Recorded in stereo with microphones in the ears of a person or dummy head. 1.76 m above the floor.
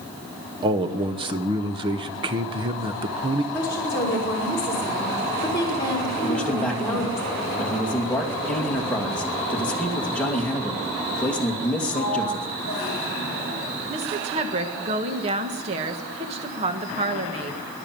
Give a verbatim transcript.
All at once, the realization came to him that the pony... Questions are therefore necessary, but they demand... We wish to back out that he was embarked in an enterprise to dispute with Johnny Hannigan, placed near Miss Saint Joseph. Mister Tebrick, going downstairs, pitched upon the parlor maid.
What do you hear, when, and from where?
0.6 s a man speaking: 30° right (ahead or behind), 1.0 m
3.5 s a woman speaking: 20° left (ahead or behind), 5 m
6.2 s a man speaking: 5° left (ahead or behind), 2.5 m
11.9 s a sliding door: 40° left (ahead or behind), 2 m
13.9 s a woman speaking: 35° right (ahead or behind), 1.5 m